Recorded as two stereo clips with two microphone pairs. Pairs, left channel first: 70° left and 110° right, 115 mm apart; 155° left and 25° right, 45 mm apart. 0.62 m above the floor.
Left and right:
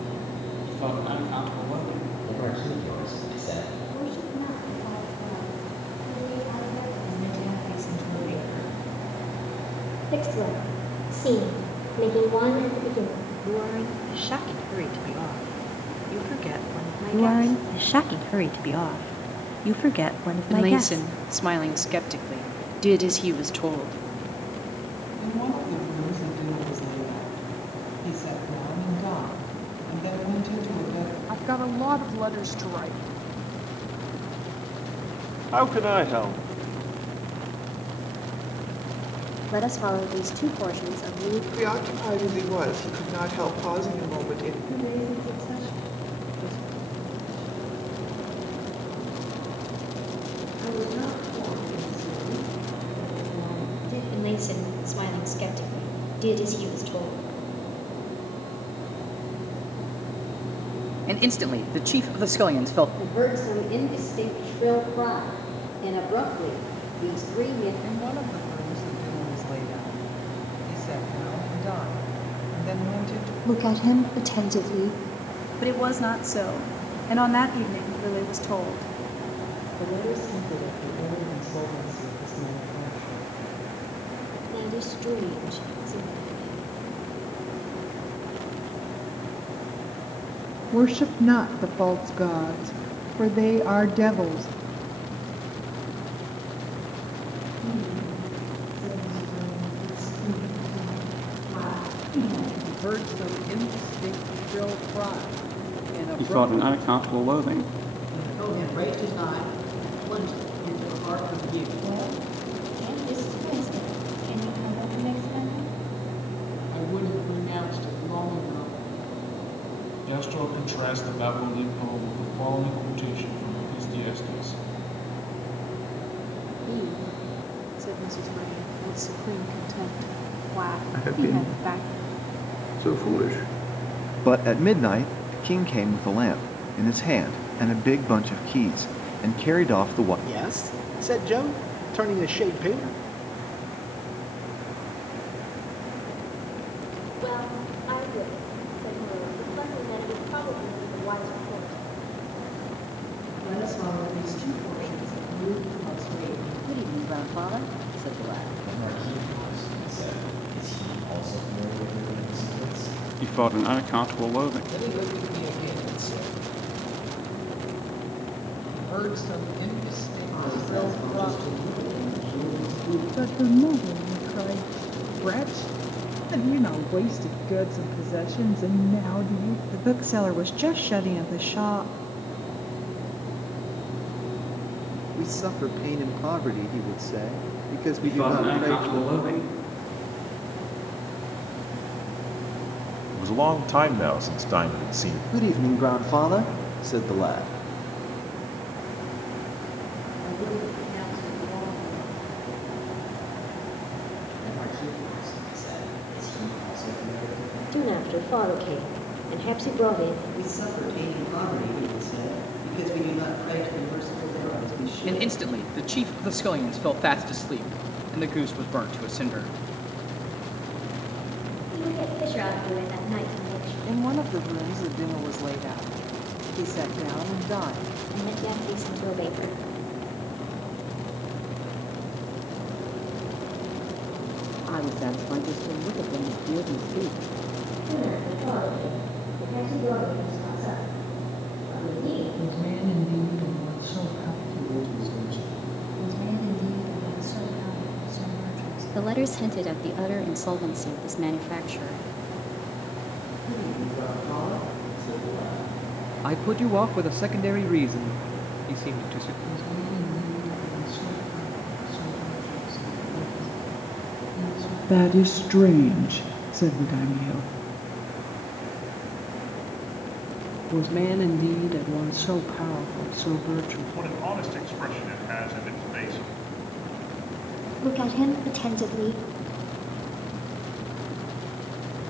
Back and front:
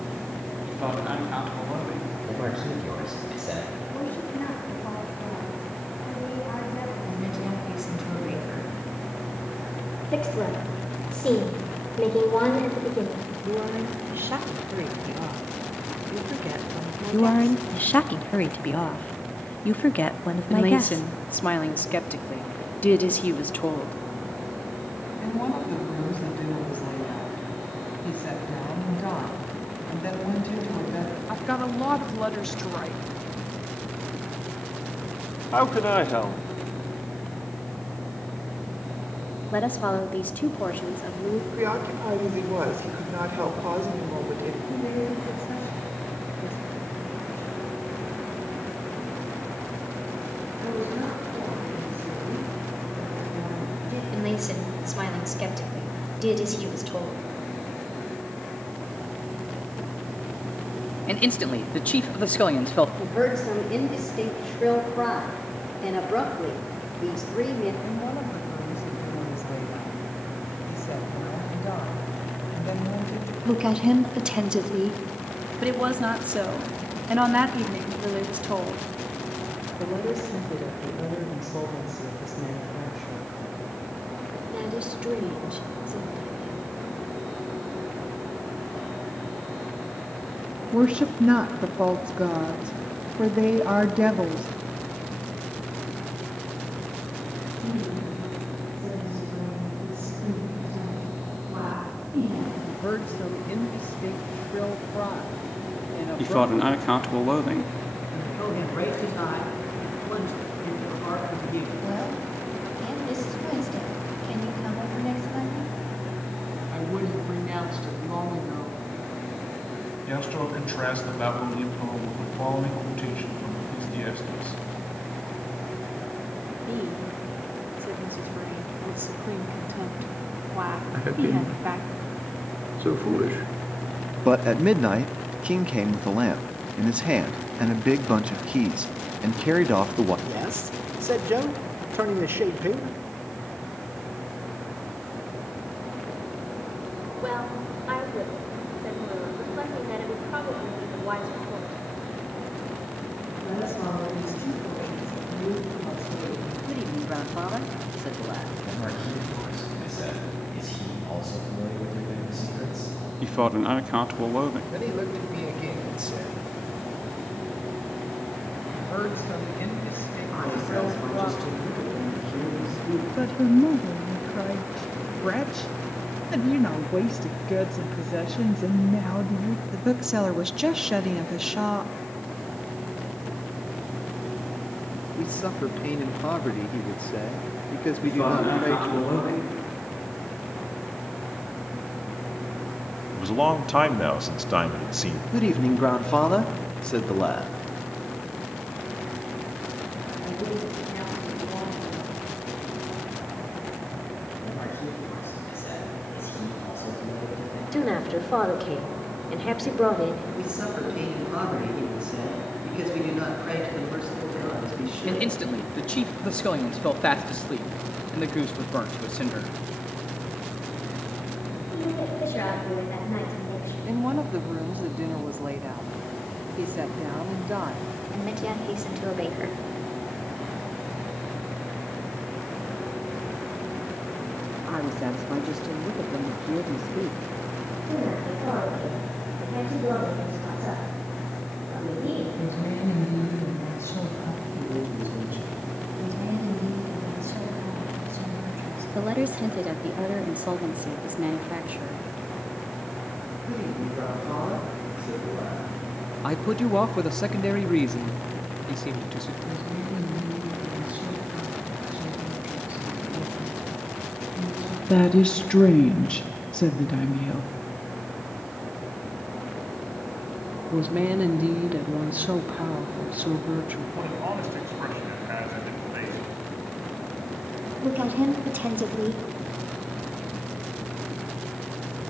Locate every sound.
0.7 s a man speaking: 85° right, 4.5 m
2.3 s a man speaking: 45° left, 3 m
3.9 s a woman speaking: 105° left, 3.5 m
7.1 s a woman speaking: 55° left, 6.5 m
10.1 s a woman speaking: 90° left, 2 m
13.4 s a woman speaking: 30° right, 1.6 m
17.1 s a woman speaking: 140° left, 0.6 m
20.5 s a woman speaking: 170° left, 0.8 m
25.2 s a woman speaking: 100° left, 4.5 m
31.3 s a woman speaking: 130° right, 0.8 m
35.5 s a man speaking: 175° right, 0.8 m
39.5 s a woman speaking: 125° left, 1.1 m
41.5 s a woman speaking: 20° right, 2.5 m
44.7 s a woman speaking: 125° left, 9 m
50.6 s a woman speaking: 5° left, 9 m
54.1 s a woman speaking: 55° left, 3 m
61.1 s a man speaking: 165° right, 0.7 m
63.0 s a woman speaking: 80° left, 1.8 m
67.8 s a woman speaking: 155° left, 3 m
73.5 s a woman speaking: 35° left, 1.3 m
75.6 s a woman speaking: 15° left, 1.3 m
79.8 s a woman speaking: 55° left, 2 m
84.5 s a woman speaking: 85° right, 2 m
90.7 s a woman speaking: 35° right, 0.9 m
97.6 s a woman speaking: 5° right, 8.5 m
102.6 s a woman speaking: 145° left, 0.7 m
106.2 s a man speaking: 120° right, 0.9 m
108.1 s a man speaking: 125° left, 5.5 m
111.8 s a woman speaking: 120° right, 4.5 m
116.7 s a woman speaking: 40° left, 4.5 m
120.1 s a man speaking: 95° left, 3.5 m
126.7 s a woman speaking: 50° right, 1.5 m
130.9 s a man speaking: 5° left, 1.5 m
134.2 s a man speaking: straight ahead, 0.6 m
140.3 s a man speaking: 30° right, 1.1 m
147.2 s a woman speaking: 30° left, 2.5 m
153.4 s a woman speaking: 125° left, 8 m
156.7 s a man speaking: 85° right, 1.6 m
158.7 s a man speaking: 120° right, 4 m
163.2 s a man speaking: straight ahead, 0.6 m
164.7 s a man speaking: 40° left, 3 m
168.7 s a woman speaking: 120° left, 3 m
170.3 s a woman speaking: 55° left, 7.5 m
173.2 s a woman speaking: 80° left, 0.7 m
179.7 s a woman speaking: 80° right, 0.7 m
185.2 s a man speaking: 160° right, 0.8 m
188.0 s a man speaking: 145° left, 7 m
193.2 s a man speaking: 90° right, 1.0 m
195.3 s a man speaking: 95° left, 1.3 m
200.2 s a woman speaking: 135° left, 8 m
204.4 s a man speaking: 125° left, 9.5 m
207.7 s a woman speaking: 65° left, 1.9 m
210.4 s a man speaking: 40° left, 7.5 m
215.1 s a man speaking: 155° left, 0.8 m
221.7 s a woman speaking: 145° left, 8.5 m
223.8 s a woman speaking: 55° right, 1.0 m
228.1 s a woman speaking: 40° left, 1.9 m
234.7 s a woman speaking: 35° left, 0.9 m
237.9 s a woman speaking: 50° right, 10 m
242.4 s a woman speaking: 145° left, 3.5 m
244.4 s a man speaking: 65° right, 5.5 m
246.0 s a woman speaking: 45° right, 3.5 m
248.9 s a woman speaking: 25° right, 1.0 m
253.5 s a man speaking: 35° left, 9.5 m
256.2 s a man speaking: 150° right, 0.6 m
259.4 s a woman speaking: 30° left, 6 m
264.9 s a woman speaking: 120° left, 0.8 m
270.7 s a woman speaking: 5° left, 1.1 m
273.9 s a man speaking: 25° right, 3.5 m
277.8 s a woman speaking: 5° right, 1.8 m